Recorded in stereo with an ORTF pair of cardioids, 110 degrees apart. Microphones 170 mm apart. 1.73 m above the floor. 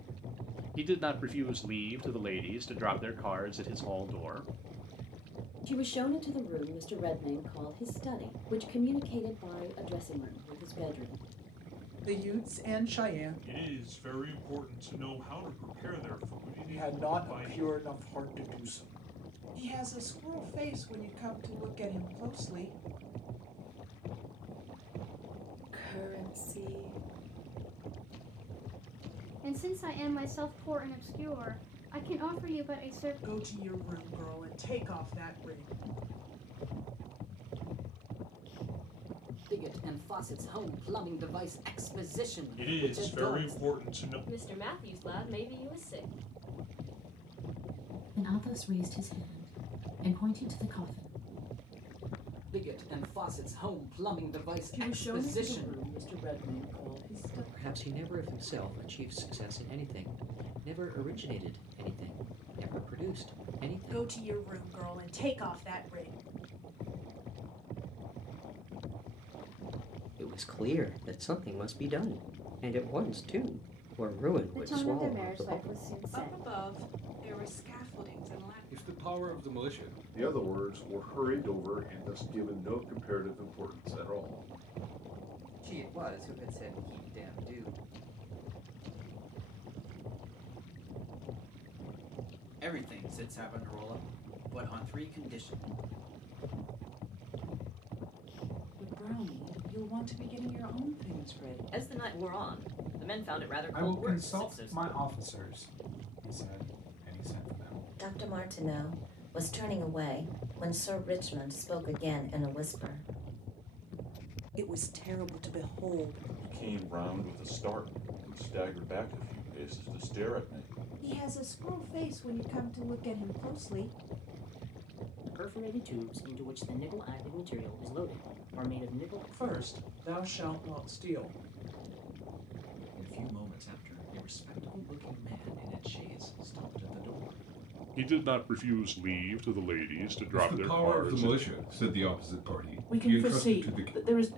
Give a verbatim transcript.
He did not refuse leave to the ladies to drop their cards at his hall door. She was shown into the room Mister Redmayne called his study, which communicated by a dressing room with his bedroom. The Utes and Cheyenne. It is very important to know how to prepare their food. He had not a pure enough heart to do so. He has a squirrel face when you come to look at him closely. Currency. And since I am myself poor and obscure, I can offer you but a certain... Go to your room, girl, and take off that ring. Bigot and Fawcett's home plumbing device exposition. It is very important to know. Mister Matthews, lad, maybe you was sick. And Athos raised his hand and pointed to the coffin. Bigot and Fawcett's home plumbing device he exposition. Was room Mister Redmayne called his study. Perhaps he never of himself achieved success in anything, never originated anything, never produced anything. Go to your room, girl, and take off that ring. It was clear that something must be done, and at once, too, or ruin would swallow the tone of their marriage life was soon set. Up above, there were scaffoldings and ladders. If the power of the militia. The other words were hurried over and thus given no comparative importance at all. She it was who had said, "Keep damn do." Everything, said Savonarola, but on three conditions. But Brownie, you'll want to be getting your own things ready. As the night wore on, the men found it rather cold. I will work, consult my officers, he said, and he sent for them. Doctor Martineau was turning away when Sir Richmond spoke again in a whisper. It was terrible to behold. He came round with a start and staggered back a few paces to stare at me. He has a squirrel face when you come to look at him closely. The perforated tubes into which the nickel active material is loaded are made of nickel. First, thou shalt not steal. In a few moments after, a respectable-looking man in a chaise stopped at the door. He did not refuse leave to the ladies to drop the their power cards. Of the militia, said the opposite party. We can foresee the that there is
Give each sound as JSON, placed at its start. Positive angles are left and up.
{"t": 0.8, "sound": "a man speaking", "azimuth_deg": -5, "distance_m": 0.5}
{"t": 5.7, "sound": "a woman speaking", "azimuth_deg": 30, "distance_m": 0.9}
{"t": 12.1, "sound": "a woman speaking", "azimuth_deg": -65, "distance_m": 0.7}
{"t": 13.4, "sound": "a man speaking", "azimuth_deg": 0, "distance_m": 1.6}
{"t": 16.7, "sound": "a man speaking", "azimuth_deg": 15, "distance_m": 1.4}
{"t": 19.6, "sound": "a woman speaking", "azimuth_deg": -40, "distance_m": 1.1}
{"t": 25.7, "sound": "a woman speaking", "azimuth_deg": -35, "distance_m": 1.5}
{"t": 29.4, "sound": "a woman speaking", "azimuth_deg": -10, "distance_m": 0.6}
{"t": 33.2, "sound": "a woman speaking", "azimuth_deg": 20, "distance_m": 1.8}
{"t": 39.5, "sound": "a man speaking", "azimuth_deg": -20, "distance_m": 0.9}
{"t": 42.6, "sound": "a man speaking", "azimuth_deg": 35, "distance_m": 1.2}
{"t": 44.3, "sound": "a woman speaking", "azimuth_deg": 15, "distance_m": 1.3}
{"t": 48.2, "sound": "a woman speaking", "azimuth_deg": 20, "distance_m": 1.9}
{"t": 52.5, "sound": "a man speaking", "azimuth_deg": -25, "distance_m": 1.1}
{"t": 54.7, "sound": "a woman speaking", "azimuth_deg": 15, "distance_m": 0.9}
{"t": 57.5, "sound": "a man speaking", "azimuth_deg": -35, "distance_m": 0.8}
{"t": 63.9, "sound": "a woman speaking", "azimuth_deg": 5, "distance_m": 1.6}
{"t": 70.2, "sound": "a man speaking", "azimuth_deg": 5, "distance_m": 0.7}
{"t": 74.5, "sound": "a woman speaking", "azimuth_deg": -25, "distance_m": 0.7}
{"t": 76.1, "sound": "a woman speaking", "azimuth_deg": 5, "distance_m": 1.7}
{"t": 78.7, "sound": "a man speaking", "azimuth_deg": -35, "distance_m": 0.8}
{"t": 80.2, "sound": "a man speaking", "azimuth_deg": 5, "distance_m": 0.9}
{"t": 85.6, "sound": "a woman speaking", "azimuth_deg": -10, "distance_m": 1.2}
{"t": 92.6, "sound": "a man speaking", "azimuth_deg": 0, "distance_m": 1.2}
{"t": 98.8, "sound": "a woman speaking", "azimuth_deg": 5, "distance_m": 1.3}
{"t": 101.7, "sound": "a man speaking", "azimuth_deg": 10, "distance_m": 1.1}
{"t": 103.7, "sound": "a man speaking", "azimuth_deg": 15, "distance_m": 1.8}
{"t": 108.0, "sound": "a woman speaking", "azimuth_deg": 10, "distance_m": 1.7}
{"t": 114.6, "sound": "a woman speaking", "azimuth_deg": -65, "distance_m": 0.6}
{"t": 116.4, "sound": "a man speaking", "azimuth_deg": -15, "distance_m": 1.5}
{"t": 121.0, "sound": "a woman speaking", "azimuth_deg": 40, "distance_m": 0.6}
{"t": 125.2, "sound": "a man speaking", "azimuth_deg": 35, "distance_m": 0.8}
{"t": 129.3, "sound": "a woman speaking", "azimuth_deg": -15, "distance_m": 1.4}
{"t": 133.0, "sound": "a man speaking", "azimuth_deg": -30, "distance_m": 1.6}
{"t": 138.0, "sound": "a man speaking", "azimuth_deg": -45, "distance_m": 0.5}
{"t": 140.3, "sound": "a man speaking", "azimuth_deg": -30, "distance_m": 1.6}
{"t": 142.9, "sound": "a woman speaking", "azimuth_deg": 15, "distance_m": 1.5}